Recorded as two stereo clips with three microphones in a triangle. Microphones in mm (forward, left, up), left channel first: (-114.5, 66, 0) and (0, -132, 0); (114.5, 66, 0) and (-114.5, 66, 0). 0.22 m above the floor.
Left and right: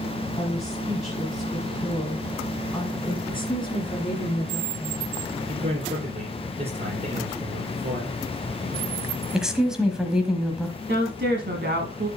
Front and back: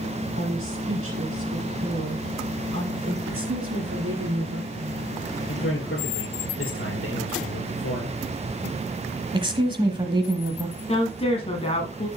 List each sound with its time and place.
0.4 s a woman speaking: 160° right, 4 m
3.3 s a woman speaking: 175° right, 3 m
5.5 s a man speaking: 15° right, 3 m
9.3 s a woman speaking: 145° right, 1.1 m
10.9 s a woman speaking: 55° right, 1.4 m